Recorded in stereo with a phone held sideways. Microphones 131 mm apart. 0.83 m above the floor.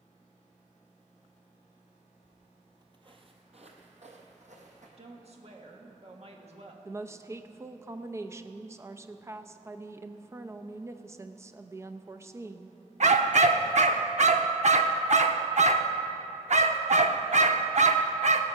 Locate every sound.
2.2 s footsteps: 10° right (ahead or behind), 0.9 m; by 4.9 s 70° right (ahead or behind), 2.5 m
5.0 s a woman speaking: 50° right (ahead or behind), 1.4 m
6.8 s a woman speaking: 20° right (ahead or behind), 0.5 m
13.0 s a dog barking: 60° right (ahead or behind), 0.6 m